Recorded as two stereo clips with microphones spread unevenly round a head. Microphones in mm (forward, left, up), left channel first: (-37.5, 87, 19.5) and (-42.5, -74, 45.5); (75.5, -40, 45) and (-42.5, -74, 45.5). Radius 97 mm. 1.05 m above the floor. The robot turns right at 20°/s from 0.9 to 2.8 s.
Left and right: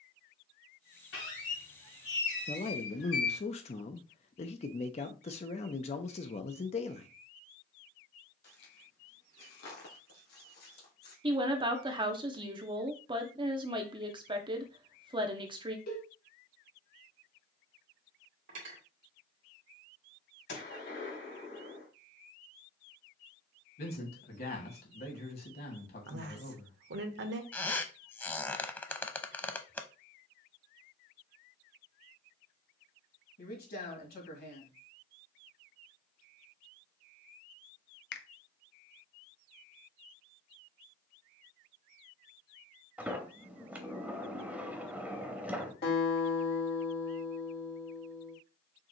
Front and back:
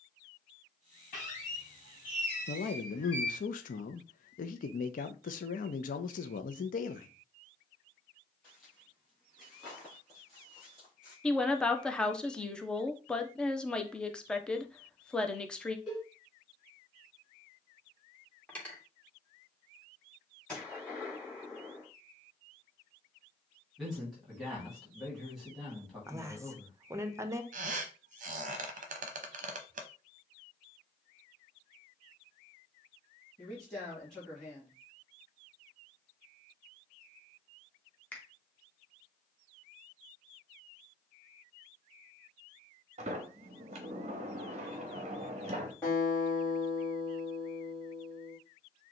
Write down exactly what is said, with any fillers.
The light of the moon was so strong that he could make out the surroundings almost as well as in daylight. He went about the house as usual, but, as might be expected, fled in extreme. Vincent, aghast, begged her to sit down and talk the matter Alas, over. when an unex- He reached down and took her hand.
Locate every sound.
1.1 s a squeak: 60° left, 3 m; by 3.4 s 95° left, 3 m
2.5 s a man speaking: 25° left, 0.5 m; by 7.1 s 35° left, 0.5 m
8.4 s footsteps: 100° left, 2 m; by 11.1 s 110° left, 4 m
11.2 s a woman speaking: 55° right, 0.7 m
15.9 s a cowbell: 110° left, 2 m
18.5 s cutlery clinking: 65° right, 1.9 m
20.5 s a gunshot: 100° left, 3 m
23.8 s a man speaking: 105° left, 1.9 m
26.1 s a woman speaking: 95° right, 0.8 m
27.5 s a squeak: 165° left, 0.6 m
33.4 s a man speaking: 100° left, 2.5 m
38.1 s a finger snap: 95° left, 0.7 m
43.0 s a sliding door: 160° right, 0.7 m
45.8 s a guitar: 95° left, 2.5 m